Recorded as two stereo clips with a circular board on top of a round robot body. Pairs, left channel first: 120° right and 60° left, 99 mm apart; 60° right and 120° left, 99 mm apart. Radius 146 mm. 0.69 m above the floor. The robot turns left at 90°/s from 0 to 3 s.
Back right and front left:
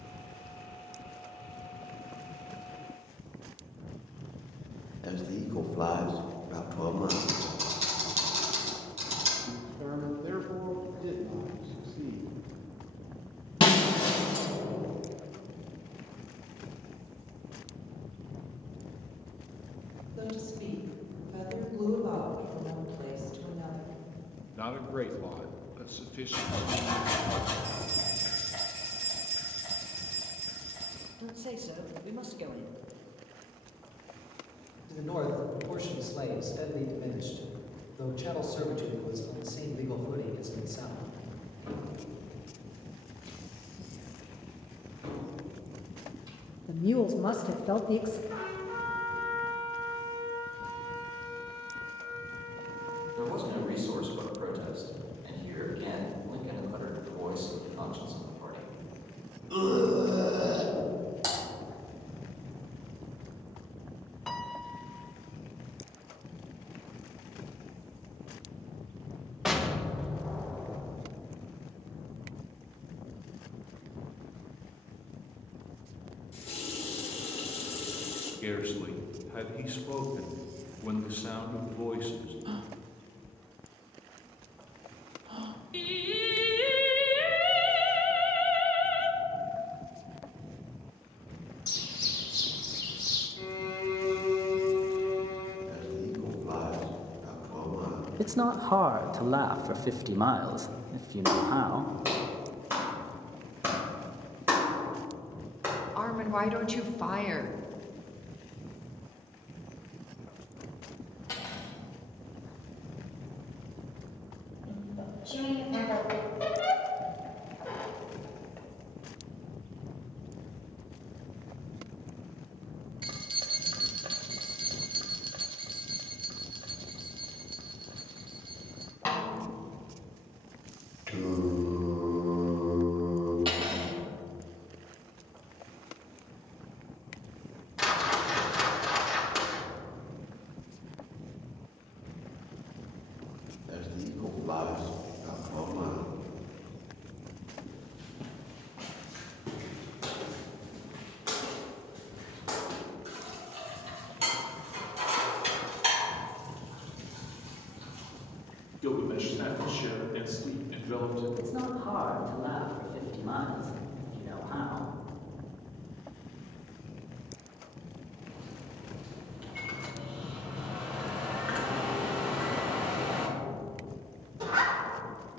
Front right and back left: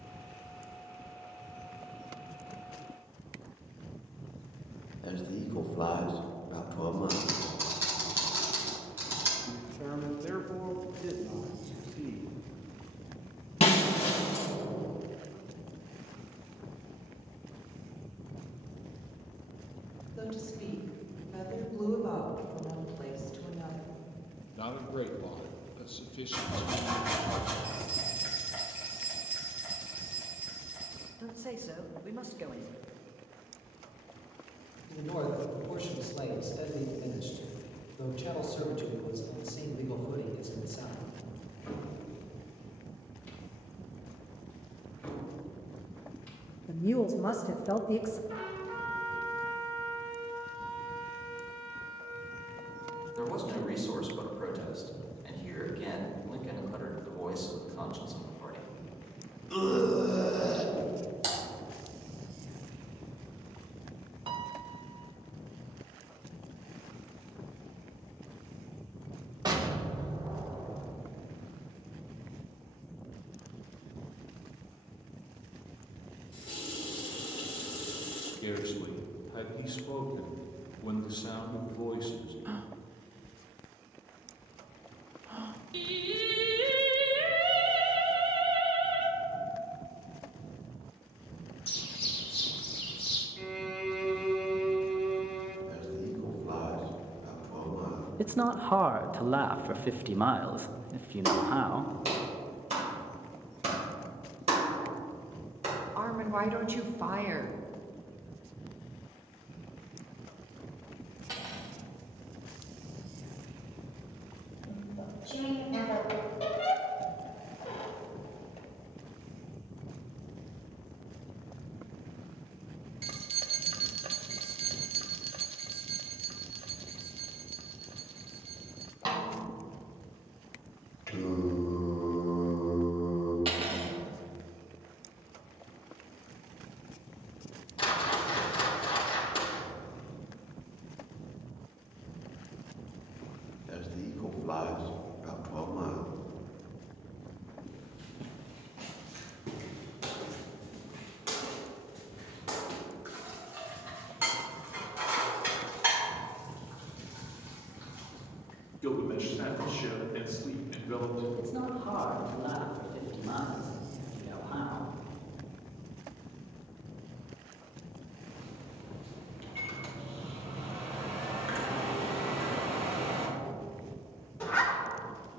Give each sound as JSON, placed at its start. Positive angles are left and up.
{"t": 5.0, "sound": "a man speaking", "azimuth_deg": -80, "distance_m": 1.2}
{"t": 7.1, "sound": "typing on a keyboard", "azimuth_deg": 50, "distance_m": 1.6}
{"t": 9.4, "sound": "a man speaking", "azimuth_deg": 45, "distance_m": 0.7}
{"t": 13.6, "sound": "breaking glass", "azimuth_deg": -80, "distance_m": 1.5}
{"t": 20.2, "sound": "a woman speaking", "azimuth_deg": 25, "distance_m": 3.0}
{"t": 24.5, "sound": "a man speaking", "azimuth_deg": -50, "distance_m": 0.8}
{"t": 26.3, "sound": "sawing", "azimuth_deg": -165, "distance_m": 1.5}
{"t": 27.6, "sound": "keys jangling", "azimuth_deg": 45, "distance_m": 1.9}
{"t": 31.2, "sound": "a man speaking", "azimuth_deg": 50, "distance_m": 0.9}
{"t": 34.9, "sound": "a man speaking", "azimuth_deg": -75, "distance_m": 2.0}
{"t": 41.4, "sound": "a cupboard door", "azimuth_deg": 15, "distance_m": 3.0}
{"t": 46.7, "sound": "a woman speaking", "azimuth_deg": -110, "distance_m": 0.5}
{"t": 48.3, "sound": "a trumpet", "azimuth_deg": 105, "distance_m": 2.5}
{"t": 53.2, "sound": "a man speaking", "azimuth_deg": 30, "distance_m": 2.5}
{"t": 59.5, "sound": "a scream", "azimuth_deg": 25, "distance_m": 1.9}
{"t": 61.2, "sound": "typing on a keyboard", "azimuth_deg": 115, "distance_m": 1.9}
{"t": 64.3, "sound": "a piano", "azimuth_deg": 150, "distance_m": 0.7}
{"t": 69.5, "sound": "an explosion", "azimuth_deg": 145, "distance_m": 1.3}
{"t": 76.3, "sound": "a running tap", "azimuth_deg": -95, "distance_m": 1.5}
{"t": 78.4, "sound": "a man speaking", "azimuth_deg": -55, "distance_m": 1.2}
{"t": 82.5, "sound": "a gasp", "azimuth_deg": 50, "distance_m": 0.6}
{"t": 85.7, "sound": "singing", "azimuth_deg": 160, "distance_m": 0.7}
{"t": 91.7, "sound": "a bird", "azimuth_deg": -75, "distance_m": 2.0}
{"t": 93.4, "sound": "a violin", "azimuth_deg": -155, "distance_m": 1.4}
{"t": 95.7, "sound": "a man speaking", "azimuth_deg": 110, "distance_m": 2.5}
{"t": 98.2, "sound": "a man speaking", "azimuth_deg": 65, "distance_m": 0.5}
{"t": 101.2, "sound": "a clap", "azimuth_deg": 125, "distance_m": 2.5}
{"t": 106.0, "sound": "a woman speaking", "azimuth_deg": 160, "distance_m": 0.9}
{"t": 111.3, "sound": "cutlery clinking", "azimuth_deg": 180, "distance_m": 1.3}
{"t": 114.7, "sound": "chewing", "azimuth_deg": -85, "distance_m": 0.6}
{"t": 116.1, "sound": "a squeak", "azimuth_deg": -50, "distance_m": 1.1}
{"t": 123.0, "sound": "keys jangling", "azimuth_deg": 95, "distance_m": 0.5}
{"t": 129.1, "sound": "a snare drum", "azimuth_deg": 170, "distance_m": 0.6}
{"t": 131.1, "sound": "singing", "azimuth_deg": 0, "distance_m": 2.0}
{"t": 133.4, "sound": "cutlery clinking", "azimuth_deg": 95, "distance_m": 1.2}
{"t": 137.8, "sound": "a whoosh", "azimuth_deg": -25, "distance_m": 1.5}
{"t": 143.7, "sound": "a man speaking", "azimuth_deg": 20, "distance_m": 1.2}
{"t": 147.7, "sound": "footsteps", "azimuth_deg": 160, "distance_m": 1.0}
{"t": 153.1, "sound": "dishes clattering", "azimuth_deg": 50, "distance_m": 1.7}
{"t": 158.8, "sound": "a man speaking", "azimuth_deg": -125, "distance_m": 1.5}
{"t": 161.4, "sound": "a man speaking", "azimuth_deg": 115, "distance_m": 2.5}
{"t": 168.3, "sound": "a microwave", "azimuth_deg": 135, "distance_m": 1.9}
{"t": 174.4, "sound": "a zipper", "azimuth_deg": 15, "distance_m": 2.0}